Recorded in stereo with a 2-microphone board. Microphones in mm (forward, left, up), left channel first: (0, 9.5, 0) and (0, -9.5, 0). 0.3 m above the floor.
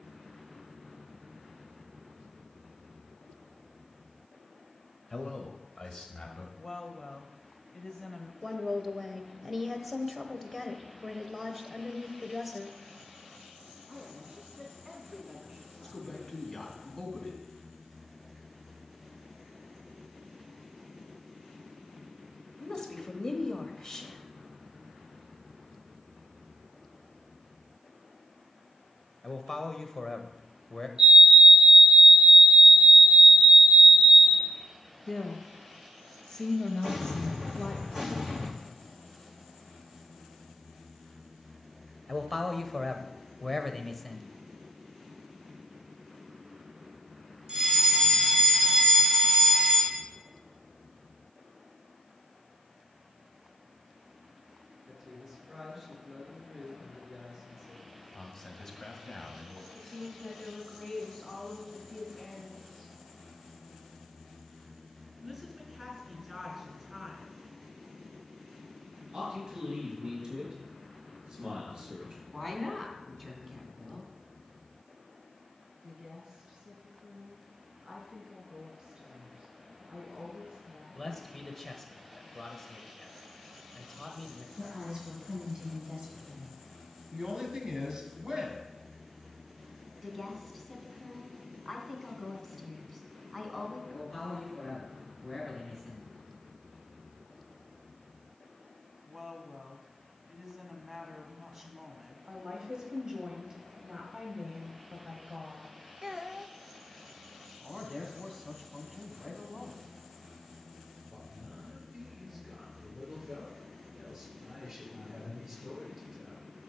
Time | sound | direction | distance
5.1 | a man speaking | 5° left (ahead or behind) | 1.2 m
6.6 | a woman speaking | 15° left (ahead or behind) | 1.0 m
8.4 | a woman speaking | 10° right (ahead or behind) | 1.1 m
13.9 | a man speaking | 35° right (ahead or behind) | 3 m
15.8 | a man speaking | 5° left (ahead or behind) | 3 m
22.6 | a woman speaking | 30° left (ahead or behind) | 1.3 m
29.2 | a man speaking | 25° left (ahead or behind) | 0.9 m
31.0 | a fire alarm | 50° right (ahead or behind) | 3 m
35.1 | a woman speaking | 25° left (ahead or behind) | 1.0 m
36.8 | an explosion | 25° right (ahead or behind) | 3.5 m
42.1 | a man speaking | centre (ahead or behind) | 0.9 m
47.5 | a fire alarm | 30° right (ahead or behind) | 4.5 m
54.9 | a man speaking | 20° right (ahead or behind) | 4 m
58.1 | a man speaking | 5° left (ahead or behind) | 2 m
59.8 | a woman speaking | 5° left (ahead or behind) | 1.5 m
65.2 | a woman speaking | 5° right (ahead or behind) | 4.5 m
69.1 | a man speaking | 35° right (ahead or behind) | 5.5 m
72.3 | a woman speaking | 5° right (ahead or behind) | 2.5 m
75.8 | a woman speaking | 50° right (ahead or behind) | 4 m
81.0 | a man speaking | 5° left (ahead or behind) | 1.0 m
84.6 | a woman speaking | 40° right (ahead or behind) | 6 m
87.1 | a woman speaking | 40° right (ahead or behind) | 2.5 m
90.0 | a woman speaking | 5° right (ahead or behind) | 2.5 m
93.9 | a man speaking | 10° left (ahead or behind) | 3 m
99.1 | a woman speaking | 25° right (ahead or behind) | 2.0 m
102.3 | a woman speaking | 40° right (ahead or behind) | 1.6 m
106.0 | a child speaking | 30° right (ahead or behind) | 0.5 m
107.6 | a man speaking | 5° right (ahead or behind) | 1.8 m
111.1 | a man speaking | 20° right (ahead or behind) | 5 m